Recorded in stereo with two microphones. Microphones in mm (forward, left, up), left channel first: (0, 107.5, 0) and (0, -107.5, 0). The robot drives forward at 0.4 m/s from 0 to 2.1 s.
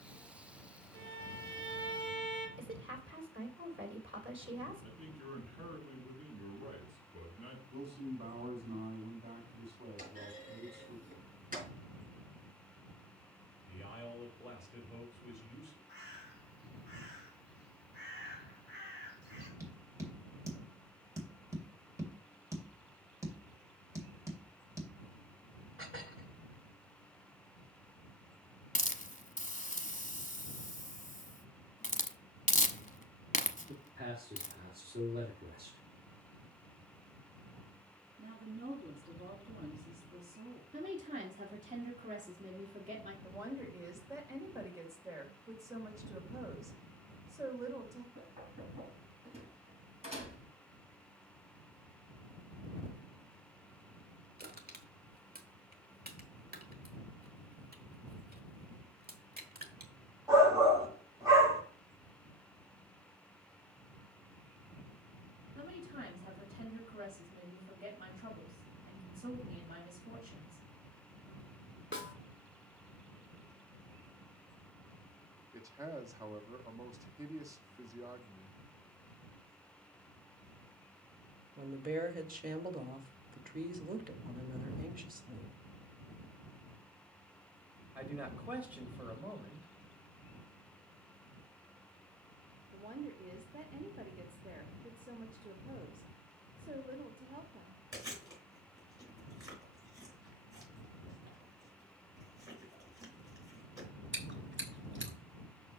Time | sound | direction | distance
0.9 | a violin | 80° right | 1.3 m
2.6 | a woman speaking | 65° right (ahead or behind) | 2.5 m
4.8 | a man speaking | 35° right (ahead or behind) | 4.5 m
7.7 | a man speaking | 50° right (ahead or behind) | 2 m
10.0 | a clunk | 40° right (ahead or behind) | 4.5 m
13.7 | a man speaking | centre (ahead or behind) | 3 m
15.9 | a bird | 55° right (ahead or behind) | 3.5 m
19.6 | tapping | 15° right (ahead or behind) | 2.5 m
25.8 | dishes clattering | 70° right (ahead or behind) | 1.5 m
28.8 | a hiss | 35° left (ahead or behind) | 0.8 m
33.7 | a man speaking | 45° right (ahead or behind) | 1.5 m
38.2 | a woman speaking | 50° right (ahead or behind) | 4.5 m
40.7 | a woman speaking | 35° right (ahead or behind) | 1.6 m
43.2 | a woman speaking | 15° right (ahead or behind) | 3 m
48.1 | knocking | 30° right (ahead or behind) | 4 m
54.4 | crushing | 45° right (ahead or behind) | 1.3 m
60.3 | a shout | 15° right (ahead or behind) | 2.0 m
65.5 | a woman speaking | 45° right (ahead or behind) | 4.5 m
71.9 | a snare drum | 60° left (ahead or behind) | 1.5 m
75.5 | a man speaking | 15° right (ahead or behind) | 1.0 m
81.6 | a woman speaking | 40° right (ahead or behind) | 1.3 m
88.0 | a man speaking | 10° right (ahead or behind) | 2.5 m
92.7 | a woman speaking | 40° right (ahead or behind) | 1.1 m
97.9 | chewing | 15° right (ahead or behind) | 4.5 m
104.1 | chewing | 65° right (ahead or behind) | 1.6 m